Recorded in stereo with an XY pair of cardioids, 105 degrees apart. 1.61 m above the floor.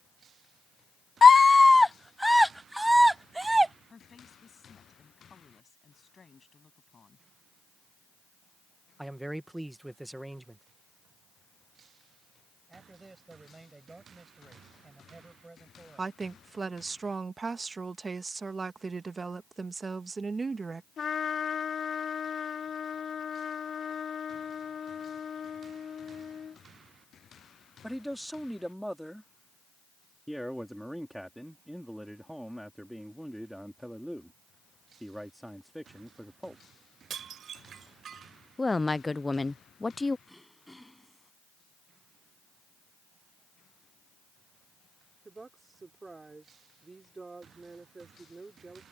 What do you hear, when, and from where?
1.2 s a scream: 35° left; by 3.7 s 15° right
3.9 s a woman speaking: 30° left
9.0 s a man speaking: 10° right
12.7 s a man speaking: 20° right
16.0 s a woman speaking: 30° right
21.0 s a trumpet: 45° left
27.8 s a man speaking: straight ahead
30.3 s a man speaking: straight ahead
37.1 s dishes clattering: 55° right
38.6 s a woman speaking: 15° left
40.3 s throat clearing: 5° left
45.2 s a woman speaking: 25° right